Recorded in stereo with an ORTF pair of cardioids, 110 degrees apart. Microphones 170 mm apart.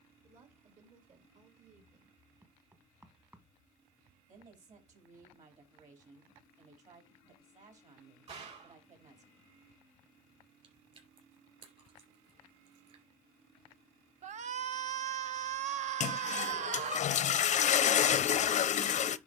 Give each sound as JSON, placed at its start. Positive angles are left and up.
{"t": 0.2, "sound": "a woman speaking", "azimuth_deg": -50, "distance_m": 3.5}
{"t": 2.4, "sound": "knocking", "azimuth_deg": -15, "distance_m": 1.3}
{"t": 4.3, "sound": "a woman speaking", "azimuth_deg": -45, "distance_m": 4.0}
{"t": 8.3, "sound": "a gunshot", "azimuth_deg": -40, "distance_m": 4.5}
{"t": 10.6, "sound": "chewing", "azimuth_deg": -35, "distance_m": 4.0}
{"t": 14.2, "sound": "a shout", "azimuth_deg": -45, "distance_m": 0.8}
{"t": 16.0, "sound": "a toilet flushing", "azimuth_deg": 45, "distance_m": 0.7}